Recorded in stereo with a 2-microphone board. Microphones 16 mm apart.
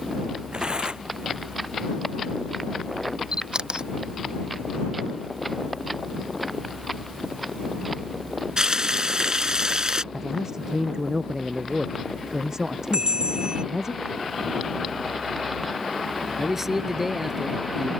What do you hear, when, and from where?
0.5 s tearing paper: 65° right (ahead or behind)
3.3 s a camera shutter: 55° right (ahead or behind)
8.6 s frying: 50° right (ahead or behind)
10.1 s a man speaking: 30° right (ahead or behind)
12.9 s a bell: 55° right (ahead or behind)
16.4 s a man speaking: 25° right (ahead or behind)